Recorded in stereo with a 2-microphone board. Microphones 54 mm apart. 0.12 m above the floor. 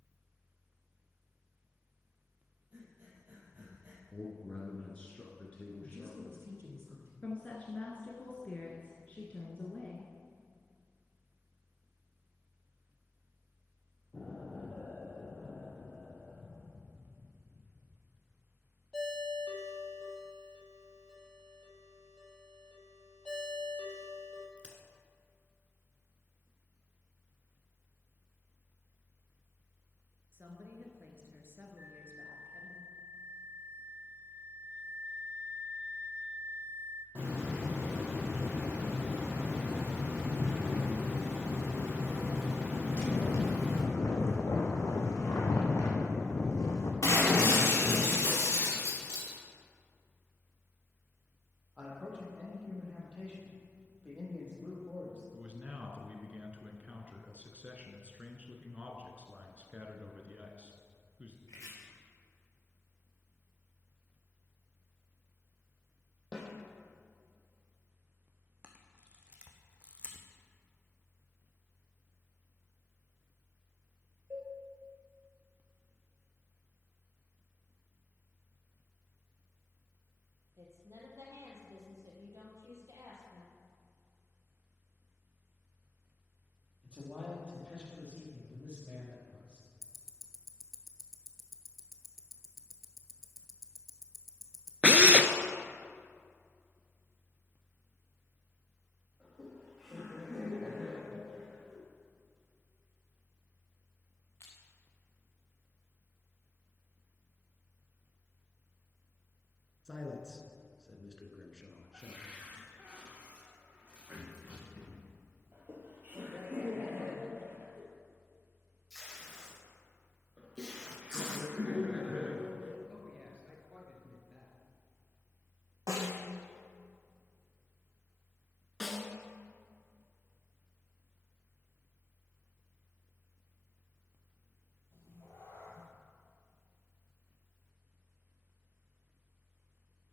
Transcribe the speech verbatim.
Or rather than struck the table sharply. From such masterful spirits, she turns away. Somebody had placed her several years back at an On approaching any human habitation, the Indians moved forward. It was now that we began to encounter a succession of strange-looking objects lying scattered over the ice. Who's It's none of the hands business if you don't choose to ask me. It's a wild, tempestuous evening from this man that was. Silence, said Mister Grimshaw, sharply.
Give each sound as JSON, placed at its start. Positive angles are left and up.
{"t": 2.7, "sound": "breathing", "side_deg": -35, "distance_m": 3.5}
{"t": 4.1, "sound": "a man speaking", "side_deg": 25, "distance_m": 1.6}
{"t": 5.8, "sound": "a woman speaking", "side_deg": -50, "distance_m": 2.5}
{"t": 7.2, "sound": "a woman speaking", "side_deg": 30, "distance_m": 1.3}
{"t": 14.1, "sound": "an explosion", "side_deg": 30, "distance_m": 3.0}
{"t": 18.9, "sound": "a ringtone", "side_deg": 15, "distance_m": 2.5}
{"t": 24.6, "sound": "a crack", "side_deg": -25, "distance_m": 1.6}
{"t": 30.3, "sound": "a woman speaking", "side_deg": -45, "distance_m": 1.8}
{"t": 31.8, "sound": "a flute", "side_deg": -40, "distance_m": 0.6}
{"t": 37.1, "sound": "a hiss", "side_deg": -30, "distance_m": 4.0}
{"t": 42.8, "sound": "snoring", "side_deg": 70, "distance_m": 1.8}
{"t": 47.0, "sound": "breaking glass", "side_deg": 80, "distance_m": 5.0}
{"t": 51.8, "sound": "a man speaking", "side_deg": -25, "distance_m": 4.0}
{"t": 55.3, "sound": "a man speaking", "side_deg": -30, "distance_m": 1.2}
{"t": 61.5, "sound": "chopping", "side_deg": 75, "distance_m": 4.5}
{"t": 66.3, "sound": "a snare drum", "side_deg": 15, "distance_m": 3.0}
{"t": 68.6, "sound": "a camera shutter", "side_deg": -25, "distance_m": 1.4}
{"t": 74.3, "sound": "a cowbell", "side_deg": -45, "distance_m": 2.5}
{"t": 80.6, "sound": "a woman speaking", "side_deg": -60, "distance_m": 3.0}
{"t": 86.8, "sound": "a man speaking", "side_deg": -15, "distance_m": 4.5}
{"t": 89.8, "sound": "ticking", "side_deg": 5, "distance_m": 1.0}
{"t": 94.8, "sound": "a drill", "side_deg": -30, "distance_m": 0.6}
{"t": 99.2, "sound": "laughter", "side_deg": -10, "distance_m": 5.0}
{"t": 104.4, "sound": "crushing", "side_deg": 55, "distance_m": 2.5}
{"t": 109.8, "sound": "a man speaking", "side_deg": 10, "distance_m": 1.5}
{"t": 111.9, "sound": "a cupboard door", "side_deg": -25, "distance_m": 3.0}
{"t": 115.5, "sound": "laughter", "side_deg": -40, "distance_m": 2.5}
{"t": 118.9, "sound": "tape being pulled", "side_deg": 5, "distance_m": 5.0}
{"t": 120.4, "sound": "laughter", "side_deg": -25, "distance_m": 1.5}
{"t": 122.9, "sound": "a man speaking", "side_deg": -20, "distance_m": 2.5}
{"t": 125.9, "sound": "a snare drum", "side_deg": -80, "distance_m": 2.5}
{"t": 128.8, "sound": "a snare drum", "side_deg": 5, "distance_m": 1.4}
{"t": 134.9, "sound": "a cat meowing", "side_deg": 50, "distance_m": 1.4}